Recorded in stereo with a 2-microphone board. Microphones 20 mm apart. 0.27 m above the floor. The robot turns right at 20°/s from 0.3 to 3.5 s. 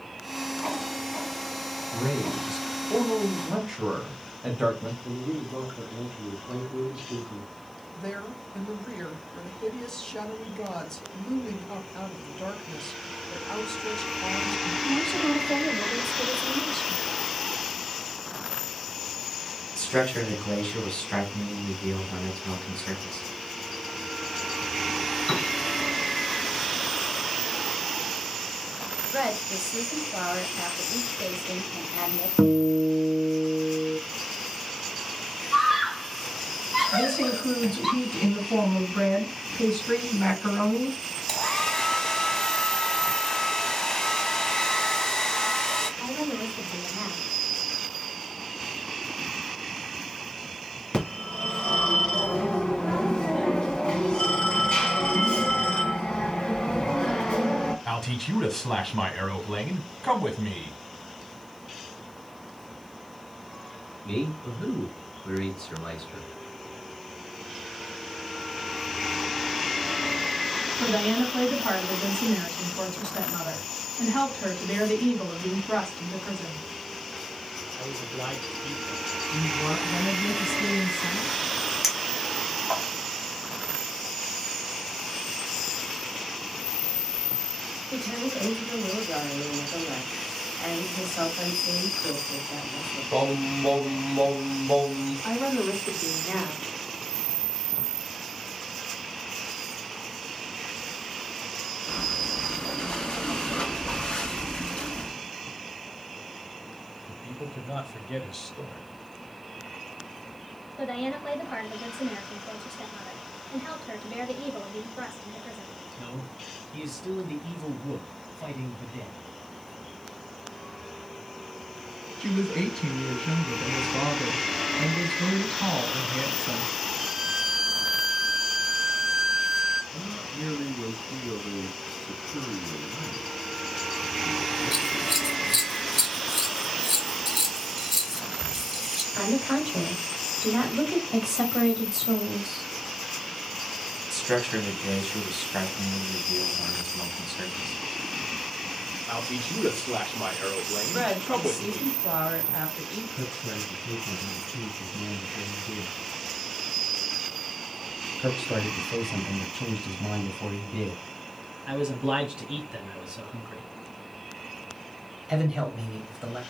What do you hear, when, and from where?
1.9 s a man speaking: 5° right (ahead or behind), 1.4 m; by 4.9 s 15° right (ahead or behind), 1.4 m
5.0 s a man speaking: 35° right (ahead or behind), 2 m
8.0 s a woman speaking: 20° left (ahead or behind), 1.2 m
14.8 s a woman speaking: 25° left (ahead or behind), 1.0 m
19.8 s a man speaking: 45° left (ahead or behind), 1.7 m
25.3 s a piano: 55° left (ahead or behind), 3 m
29.1 s a woman speaking: 25° right (ahead or behind), 1.0 m
32.4 s a guitar: 85° right, 0.7 m
35.5 s a scream: 5° right (ahead or behind), 1.3 m
36.9 s a woman speaking: 25° left (ahead or behind), 3 m
41.3 s a hair dryer: 30° left (ahead or behind), 0.9 m
46.0 s a woman speaking: 45° right (ahead or behind), 2.0 m
50.9 s a phone ringing: 50° left (ahead or behind), 1.8 m
57.9 s a man speaking: 10° left (ahead or behind), 2 m
64.0 s a man speaking: 40° left (ahead or behind), 3 m
70.8 s a woman speaking: 45° left (ahead or behind), 2.5 m
77.8 s a man speaking: 25° left (ahead or behind), 1.1 m
79.3 s a woman speaking: 10° left (ahead or behind), 3.5 m
81.8 s a clink: 15° right (ahead or behind), 1.4 m
87.9 s a woman speaking: 10° left (ahead or behind), 1.7 m
93.1 s singing: 50° right (ahead or behind), 1.4 m
95.2 s a woman speaking: 50° left (ahead or behind), 2.5 m
101.9 s breathing: 55° left (ahead or behind), 2.5 m
107.1 s a man speaking: 10° left (ahead or behind), 1.0 m
110.8 s a woman speaking: 25° left (ahead or behind), 1.6 m
116.0 s a man speaking: 5° left (ahead or behind), 1.1 m
122.2 s a woman speaking: 30° left (ahead or behind), 1.7 m
127.0 s a violin: 20° right (ahead or behind), 1.1 m
129.9 s a man speaking: 15° left (ahead or behind), 3 m
134.7 s scissors: 10° right (ahead or behind), 1.2 m
139.1 s a woman speaking: 30° right (ahead or behind), 1.2 m
141.1 s a woman speaking: 20° right (ahead or behind), 1.4 m
144.1 s a man speaking: 10° right (ahead or behind), 1.4 m
149.1 s a man speaking: 15° left (ahead or behind), 2.5 m
150.9 s a woman speaking: 35° right (ahead or behind), 1.2 m
153.1 s a man speaking: 55° left (ahead or behind), 3 m
158.2 s a man speaking: 5° left (ahead or behind), 1.2 m
161.7 s a man speaking: 50° right (ahead or behind), 2 m
165.3 s a man speaking: 30° right (ahead or behind), 1.5 m